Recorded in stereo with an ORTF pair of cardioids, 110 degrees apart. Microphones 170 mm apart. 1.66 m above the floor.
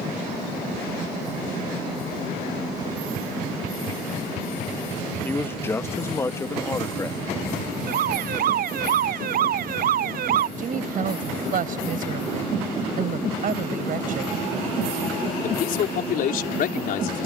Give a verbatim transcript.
He was just as much of an autocrat. Jimmy felt less miserable and looked utterly wretched. The peaceful population recognizes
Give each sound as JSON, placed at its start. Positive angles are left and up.
{"t": 5.2, "sound": "a man speaking", "azimuth_deg": 10}
{"t": 7.9, "sound": "an alarm", "azimuth_deg": -60}
{"t": 10.6, "sound": "a woman speaking", "azimuth_deg": -55}
{"t": 15.4, "sound": "a man speaking", "azimuth_deg": 60}